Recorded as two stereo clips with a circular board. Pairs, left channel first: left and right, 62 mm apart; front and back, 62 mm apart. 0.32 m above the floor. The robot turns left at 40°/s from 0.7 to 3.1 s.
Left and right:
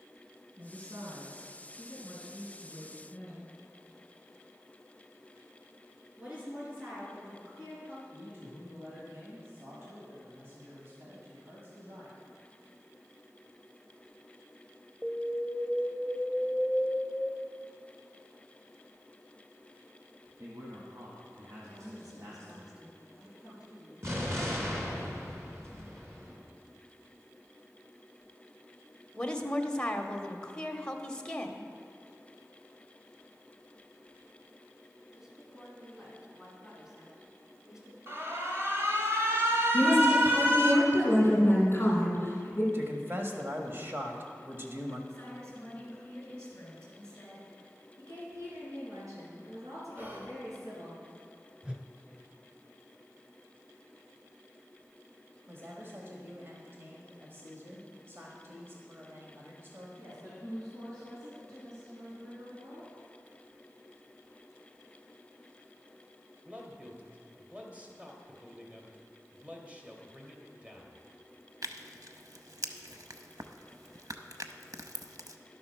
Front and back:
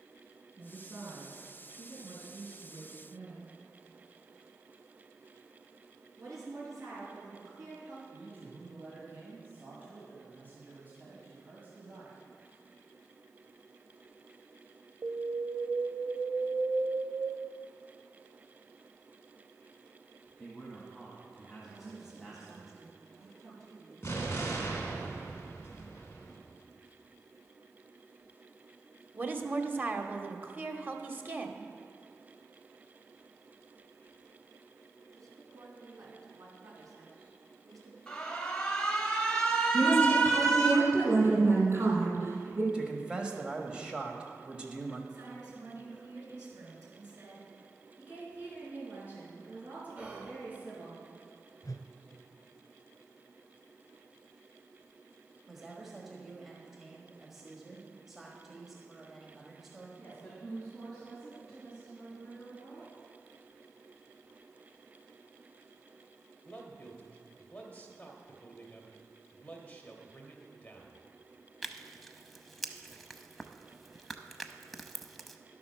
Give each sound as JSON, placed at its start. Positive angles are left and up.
{"t": 0.6, "sound": "a woman speaking", "azimuth_deg": -115, "distance_m": 3.5}
{"t": 6.2, "sound": "a woman speaking", "azimuth_deg": -155, "distance_m": 5.0}
{"t": 8.1, "sound": "a man speaking", "azimuth_deg": -130, "distance_m": 2.0}
{"t": 15.0, "sound": "an alarm", "azimuth_deg": 165, "distance_m": 0.8}
{"t": 20.4, "sound": "a man speaking", "azimuth_deg": -95, "distance_m": 1.8}
{"t": 21.7, "sound": "a woman speaking", "azimuth_deg": -165, "distance_m": 5.0}
{"t": 24.0, "sound": "an explosion", "azimuth_deg": -50, "distance_m": 3.0}
{"t": 29.1, "sound": "a woman speaking", "azimuth_deg": 150, "distance_m": 1.0}
{"t": 35.1, "sound": "a woman speaking", "azimuth_deg": -170, "distance_m": 3.0}
{"t": 38.1, "sound": "an alarm", "azimuth_deg": -75, "distance_m": 1.4}
{"t": 39.7, "sound": "a woman speaking", "azimuth_deg": 140, "distance_m": 4.0}
{"t": 42.7, "sound": "a man speaking", "azimuth_deg": -115, "distance_m": 1.5}
{"t": 45.1, "sound": "a woman speaking", "azimuth_deg": 160, "distance_m": 4.5}
{"t": 48.0, "sound": "a woman speaking", "azimuth_deg": -115, "distance_m": 5.0}
{"t": 50.0, "sound": "whispering", "azimuth_deg": -125, "distance_m": 1.4}
{"t": 51.6, "sound": "a whoosh", "azimuth_deg": -15, "distance_m": 0.8}
{"t": 55.5, "sound": "a woman speaking", "azimuth_deg": -95, "distance_m": 1.4}
{"t": 60.0, "sound": "a woman speaking", "azimuth_deg": -85, "distance_m": 3.5}
{"t": 66.5, "sound": "a man speaking", "azimuth_deg": -45, "distance_m": 1.7}
{"t": 71.6, "sound": "tearing paper", "azimuth_deg": -90, "distance_m": 0.7}